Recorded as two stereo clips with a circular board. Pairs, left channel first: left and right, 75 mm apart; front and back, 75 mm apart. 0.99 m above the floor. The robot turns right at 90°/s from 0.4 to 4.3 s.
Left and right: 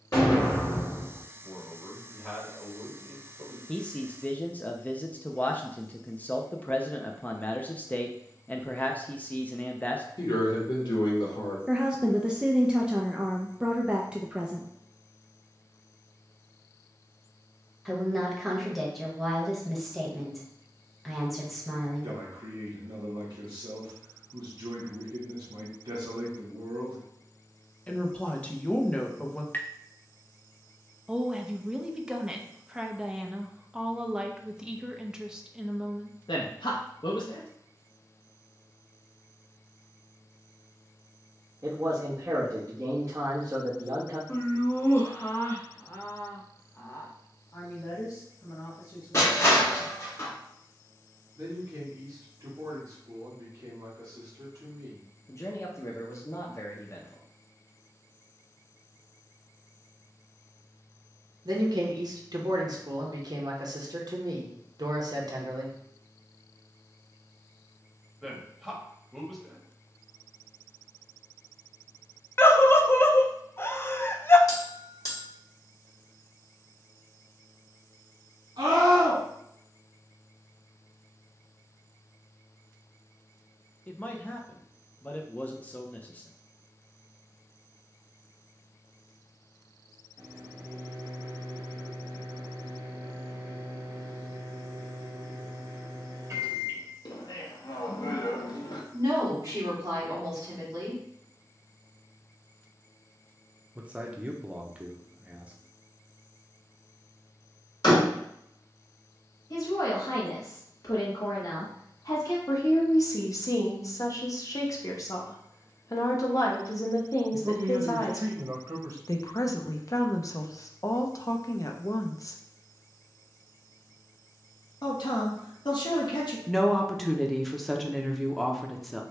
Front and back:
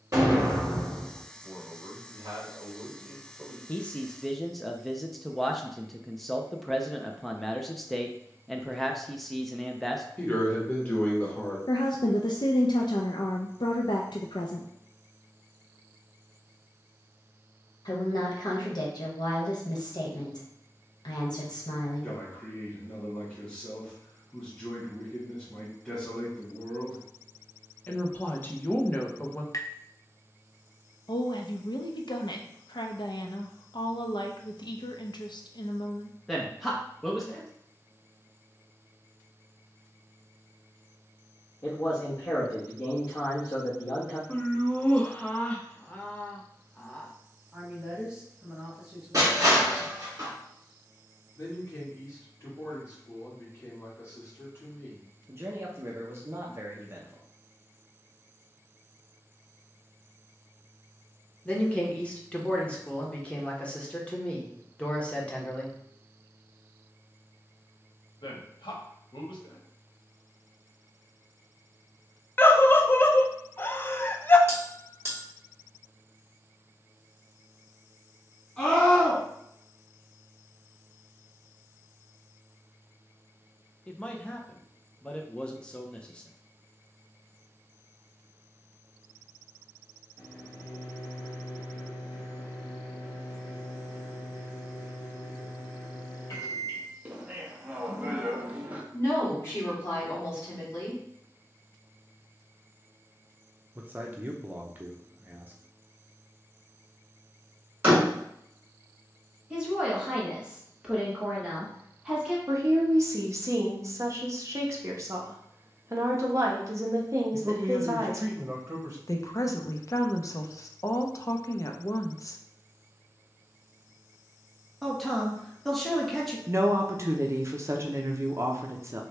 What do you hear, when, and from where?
0.1 s an explosion: 130° left, 2.5 m; by 1.2 s 155° right, 2.5 m
1.4 s a man speaking: 95° left, 1.3 m; by 3.6 s 70° right, 1.3 m
3.7 s a man speaking: 35° left, 0.5 m; by 10.1 s 90° left, 0.5 m
10.2 s a man speaking: 75° left, 1.2 m
11.7 s a woman speaking: 15° right, 0.5 m
17.9 s a woman speaking: straight ahead, 1.4 m
22.0 s a man speaking: 75° right, 2.5 m
27.9 s a woman speaking: 35° left, 0.7 m
29.5 s tapping: 25° left, 0.5 m
31.1 s a woman speaking: 10° right, 0.7 m
36.3 s a man speaking: 90° left, 0.9 m
41.6 s a man speaking: 40° right, 1.2 m
44.3 s laughter: 65° left, 0.9 m
47.5 s a woman speaking: 110° left, 1.2 m
49.1 s crushing: 135° left, 2.5 m
51.4 s a man speaking: 55° right, 2 m
55.3 s a man speaking: 130° left, 0.7 m
61.5 s a man speaking: 70° right, 1.2 m
68.2 s a man speaking: straight ahead, 1.3 m
72.4 s a scream: 50° left, 0.5 m
74.5 s a bell: 130° left, 1.7 m
78.6 s a scream: 70° right, 2.5 m
83.9 s a man speaking: 60° left, 0.6 m
90.2 s a microwave: 40° right, 1.5 m
97.0 s laughter: 110° left, 1.0 m
98.9 s a woman speaking: 50° right, 2.5 m
103.8 s a man speaking: 145° right, 0.7 m
107.8 s a door slam: 115° left, 2.5 m
109.5 s a woman speaking: 105° left, 1.2 m
112.5 s a woman speaking: 135° left, 1.0 m
117.3 s a man speaking: 125° right, 0.8 m
119.1 s a woman speaking: 45° left, 0.6 m
124.8 s a man speaking: 90° left, 1.2 m
126.5 s a woman speaking: 175° left, 0.7 m